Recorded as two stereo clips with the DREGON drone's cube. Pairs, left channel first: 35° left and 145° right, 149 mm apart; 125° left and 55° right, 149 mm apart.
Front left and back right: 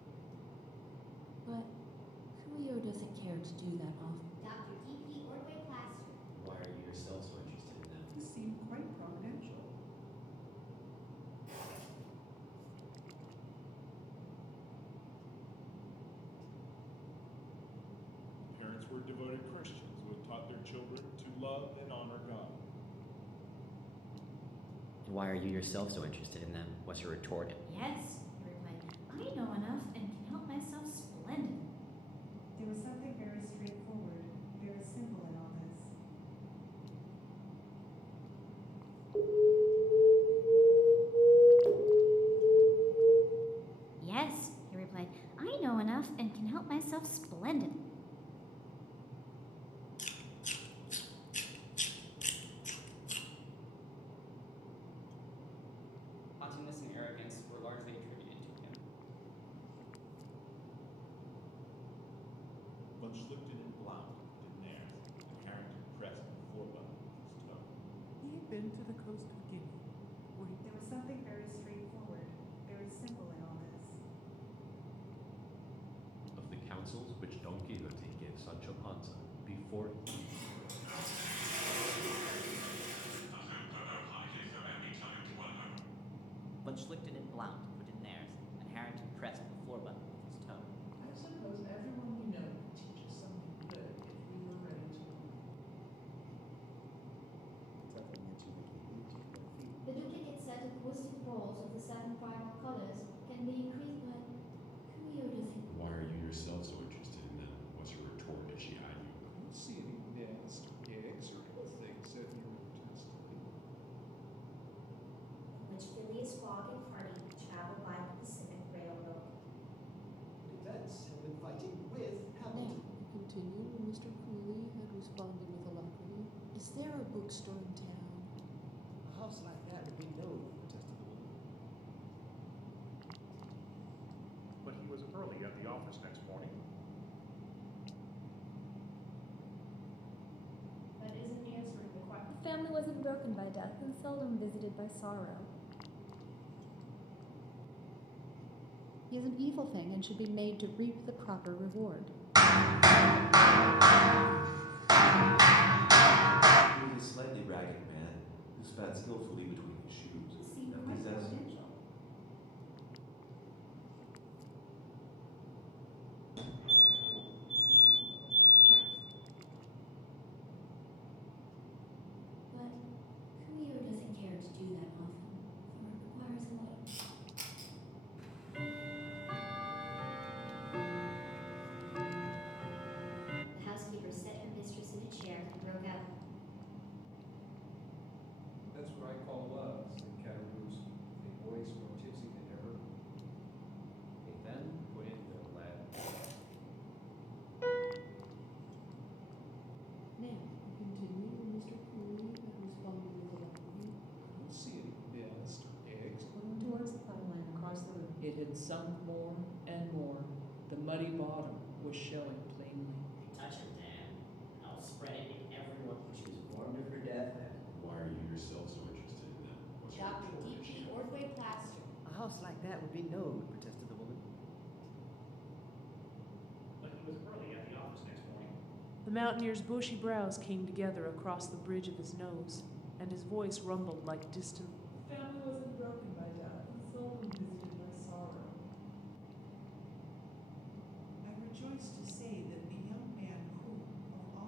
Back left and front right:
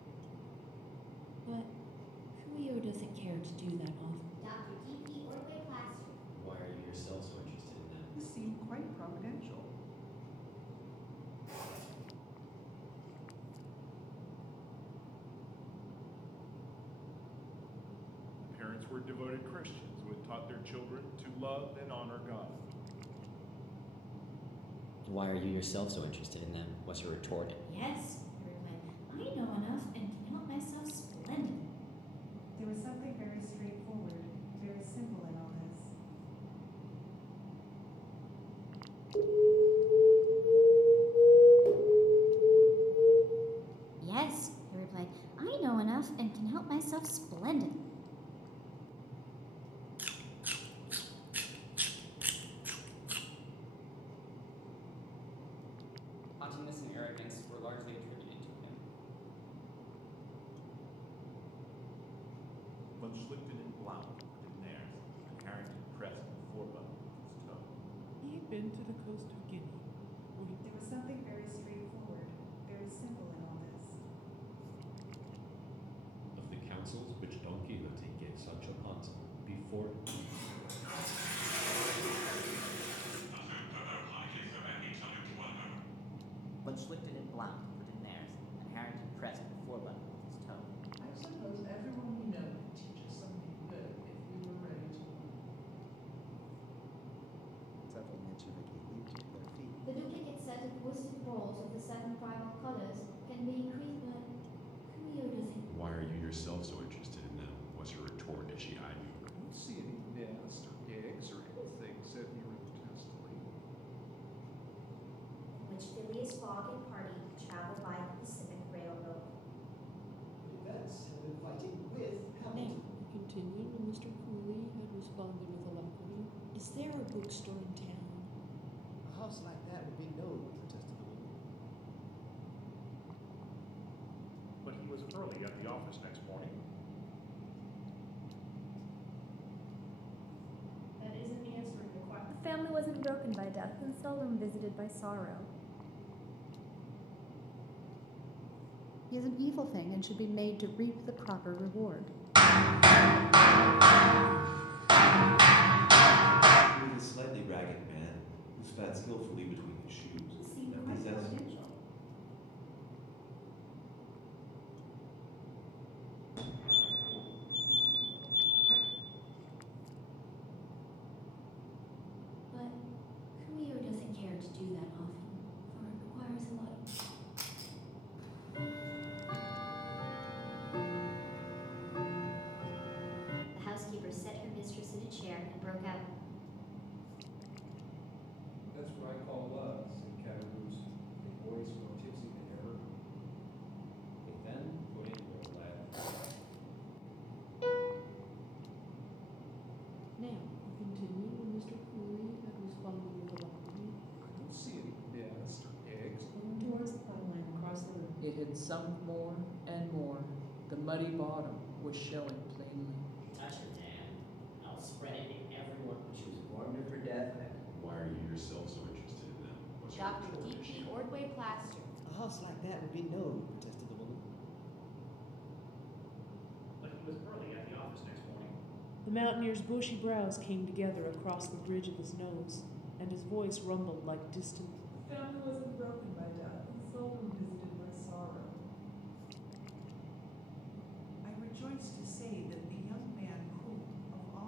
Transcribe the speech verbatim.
But Kuyo doesn't care to do that often. Doctor D P Ordway Plaster. Why are you yourself so interested in that? You seem quite providential. Parents were devoted Christians who had taught their children to love and honor God. Why are you yourself so interested in them? What's your retort? Yes, I replied. I know enough and can help myself splendidly. There was something very straightforward, very simple in all this. Yes, he replied. I know enough and can help myself splendidly. Haughtiness and arrogance were largely attributed to him. Von Schlichten and Blount in there, and Harrington pressed the forebutton of his toe. He had been to the coast of Guinea. Where he... There was something very straightforward, very simple in all this. Of the counsels which Don Quixote gave Sancho Panza before... Von Schlichten and Blount put in theirs, and Harrington pressed the forebutton with his toe. I suppose everyone we know can teach us something good if we were ready to learn. The duplicate set of worsted balls of the seven primal colors can be increased by Kuyo doesn't. Why are you yourself so interested in them? What's your retort if she eyed you? I don't see any nest, eggs, or anything said in your testimony. Which Phileas Fogg and Hardy traveled by the Pacific Railroad. The events have been fighting with Hamilton. He continued when Mister Cooley had responded with alacrity. Is there a bookstore in town? A house like that would be known, protested the woman. But he was early at the office next morning. That isn't answering the question. The family wasn't broken by death and seldom visited by sorrow. He is an evil thing and should be made to reap the proper reward. He was a slightly ragged man who spat skillfully between his shoes. He seemed quite providential. But Kuyo doesn't care to do that often, for it requires a lot of... set her mistress in a chair and broke out. That's what I call love, said Caderousse. The voice from tipsy to error. We then put in the lad. Now, he continued when Mister Cooley had responded with alacrity. I don't see any nest, eggs. When towards the line across the room, it had sunk more and more. The muddy bottom was showing plainly. Touch it, Dan. I'll spread it if everyone she's warmed with her death. Why are you yourself so interested in them? What's Doctor D P Ordway Plaster. A house like that would be known, protested the woman. But he was early at the office next morning. The mountaineer's bushy brows came together across the bridge of his nose, and his voice rumbled like distant. The family wasn't broken by death and seldom visited by sorrow. I rejoice to say that the young man who, of all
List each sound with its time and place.
1.5 s a woman speaking: 85° right, 0.9 m
4.3 s a woman speaking: 10° left, 4.5 m
6.3 s a man speaking: 155° left, 3.5 m
8.2 s a woman speaking: 150° right, 1.5 m
11.5 s a zipper: 170° right, 3.5 m
18.4 s a man speaking: 20° left, 1.0 m
25.0 s a man speaking: 110° left, 0.8 m
27.6 s a woman speaking: 135° left, 1.6 m
32.6 s a woman speaking: 5° left, 4.5 m
39.1 s an alarm: 115° left, 3 m
44.0 s a woman speaking: 35° right, 0.5 m
50.0 s chewing: 20° left, 0.7 m
56.4 s a man speaking: 70° left, 1.7 m
63.0 s a man speaking: 15° left, 1.3 m
68.2 s a woman speaking: 35° right, 0.7 m
70.6 s a woman speaking: 45° right, 1.6 m
76.4 s a man speaking: 45° right, 0.8 m
80.1 s a toilet flushing: 160° right, 2 m
83.3 s whispering: 95° right, 2.5 m
86.6 s a man speaking: 135° left, 1.0 m
91.0 s a woman speaking: 25° left, 4.5 m
97.9 s a man speaking: 150° right, 1.0 m
99.9 s a woman speaking: 65° left, 1.7 m
104.0 s a woman speaking: 125° right, 1.9 m
105.7 s a man speaking: 40° left, 1.4 m
109.2 s a man speaking: 135° right, 1.3 m
115.5 s a woman speaking: 155° right, 4.5 m
120.4 s a man speaking: 120° left, 3 m
122.5 s a woman speaking: 90° right, 0.8 m
129.1 s a man speaking: 175° left, 1.0 m
134.7 s a man speaking: 165° left, 1.0 m
141.0 s a woman speaking: 20° right, 4.5 m
142.3 s a woman speaking: 10° left, 0.6 m
149.1 s a woman speaking: 175° left, 0.6 m
152.3 s hammering: 95° right, 0.8 m
156.7 s a man speaking: 90° left, 1.4 m
160.4 s a woman speaking: 80° left, 2.5 m
166.4 s a fire alarm: 170° right, 1.9 m
172.5 s a woman speaking: 150° right, 2 m
176.9 s a camera shutter: 125° right, 1.6 m
178.2 s ticking: 130° left, 0.6 m
183.6 s a woman speaking: 145° right, 3 m
188.7 s a man speaking: 145° left, 3.5 m
194.2 s a man speaking: 135° left, 1.5 m
195.9 s a zipper: 65° left, 0.8 m
197.6 s a piano: 100° left, 0.8 m
200.2 s a woman speaking: 25° left, 0.9 m
204.2 s a man speaking: 130° right, 1.5 m
206.3 s a woman speaking: 90° right, 1.4 m
208.2 s a woman speaking: 115° right, 1.0 m
213.2 s a man speaking: 15° right, 4.5 m
216.0 s a man speaking: 155° right, 3 m
217.7 s a man speaking: 30° left, 3 m
219.9 s a woman speaking: 25° left, 1.7 m
222.1 s a man speaking: 110° left, 0.9 m
226.8 s a man speaking: 175° left, 4 m
229.1 s a woman speaking: 125° left, 0.7 m
234.9 s a woman speaking: 5° right, 4.5 m
241.2 s a woman speaking: 160° right, 1.9 m